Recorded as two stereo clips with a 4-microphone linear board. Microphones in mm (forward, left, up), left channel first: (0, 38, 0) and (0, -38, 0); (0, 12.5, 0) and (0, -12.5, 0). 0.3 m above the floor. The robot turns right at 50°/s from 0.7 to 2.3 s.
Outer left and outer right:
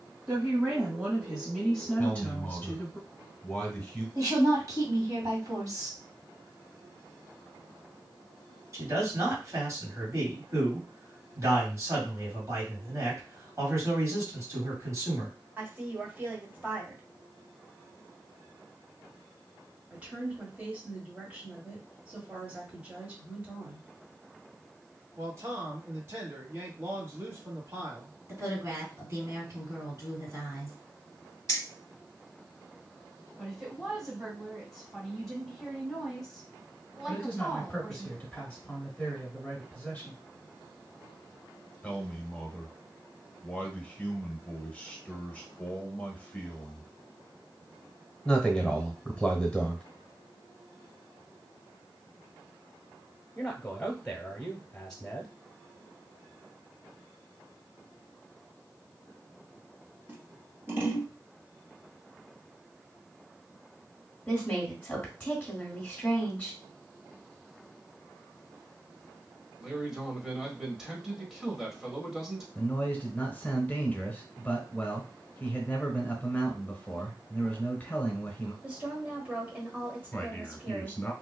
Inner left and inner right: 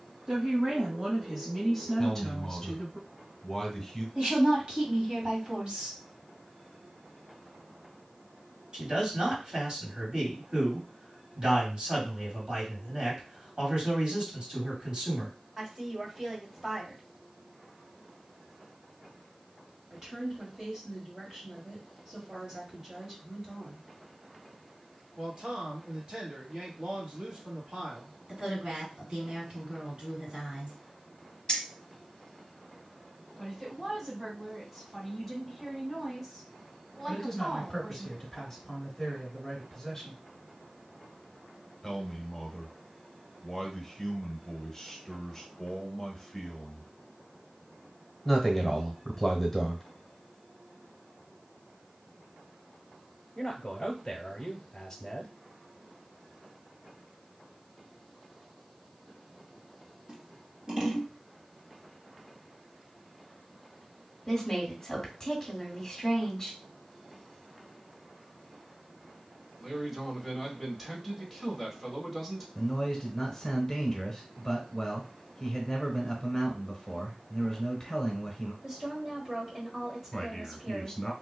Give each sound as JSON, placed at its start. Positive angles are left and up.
{"t": 0.3, "sound": "a woman speaking", "azimuth_deg": -35, "distance_m": 1.3}
{"t": 2.0, "sound": "a man speaking", "side_deg": 20, "distance_m": 1.4}
{"t": 4.2, "sound": "a woman speaking", "side_deg": -45, "distance_m": 2.0}
{"t": 8.7, "sound": "a man speaking", "side_deg": -40, "distance_m": 2.0}
{"t": 15.6, "sound": "a woman speaking", "side_deg": -25, "distance_m": 1.5}
{"t": 19.9, "sound": "a woman speaking", "side_deg": -20, "distance_m": 1.7}
{"t": 25.2, "sound": "a man speaking", "side_deg": -35, "distance_m": 1.8}
{"t": 28.3, "sound": "a woman speaking", "side_deg": -30, "distance_m": 2.5}
{"t": 31.5, "sound": "keys jangling", "side_deg": 40, "distance_m": 0.9}
{"t": 33.4, "sound": "a woman speaking", "side_deg": -5, "distance_m": 1.5}
{"t": 37.1, "sound": "a man speaking", "side_deg": 20, "distance_m": 1.5}
{"t": 41.8, "sound": "a man speaking", "side_deg": 20, "distance_m": 0.9}
{"t": 48.2, "sound": "a man speaking", "side_deg": 15, "distance_m": 1.2}
{"t": 53.4, "sound": "a man speaking", "side_deg": 10, "distance_m": 0.9}
{"t": 60.1, "sound": "scissors", "side_deg": -30, "distance_m": 1.4}
{"t": 64.3, "sound": "a woman speaking", "side_deg": 20, "distance_m": 1.7}
{"t": 69.6, "sound": "a man speaking", "side_deg": -5, "distance_m": 1.1}
{"t": 72.5, "sound": "a man speaking", "side_deg": 20, "distance_m": 1.2}
{"t": 78.6, "sound": "a woman speaking", "side_deg": -20, "distance_m": 1.3}
{"t": 80.1, "sound": "a man speaking", "side_deg": 25, "distance_m": 1.1}